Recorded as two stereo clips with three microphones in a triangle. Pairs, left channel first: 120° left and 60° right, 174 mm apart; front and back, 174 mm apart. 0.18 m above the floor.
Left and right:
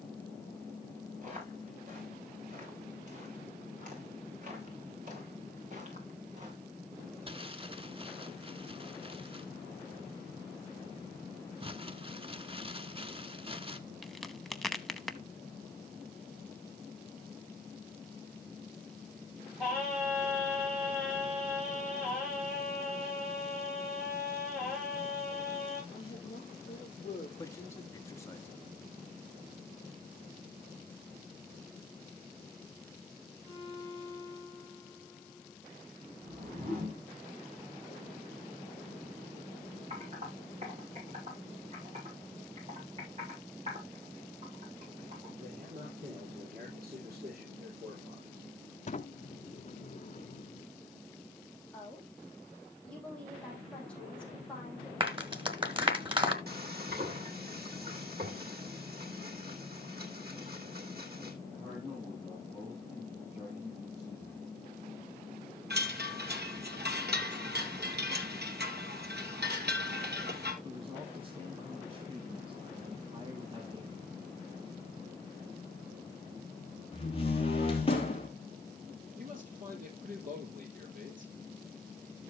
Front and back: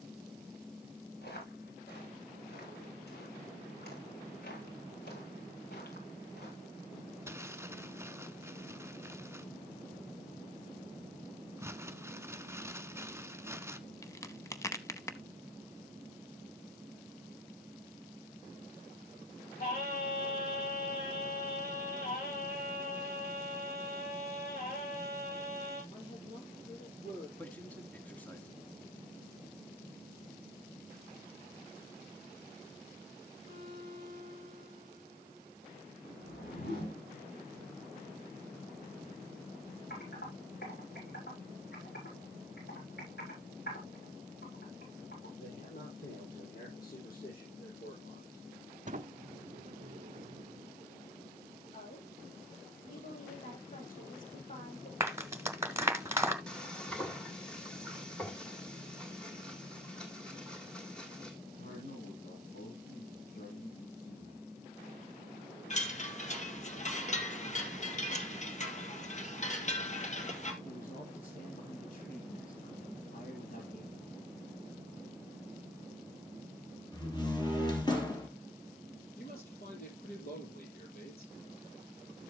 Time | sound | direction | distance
1.2 | footsteps | 15° right | 8 m
7.3 | crumpling | 110° right | 0.8 m
14.0 | a crack | 35° left | 0.8 m
19.6 | singing | 25° left | 8 m
25.9 | a woman speaking | 60° left | 4.5 m
27.4 | a man speaking | 70° left | 1.2 m
33.4 | a violin | straight ahead | 5.5 m
36.2 | a whoosh | 15° right | 8.5 m
39.9 | typing on a keyboard | 10° right | 7 m
45.4 | a man speaking | 20° right | 5.5 m
48.9 | a sliding door | 150° left | 0.5 m
51.7 | a woman speaking | 35° left | 7 m
55.0 | a clap | 110° right | 1.6 m
56.5 | frying | 85° right | 2.5 m
61.4 | a man speaking | 15° left | 7 m
65.7 | a chime | 45° right | 1.8 m
70.6 | a man speaking | 10° right | 2 m
76.9 | a door slam | 65° left | 3 m
79.2 | a man speaking | 25° right | 4 m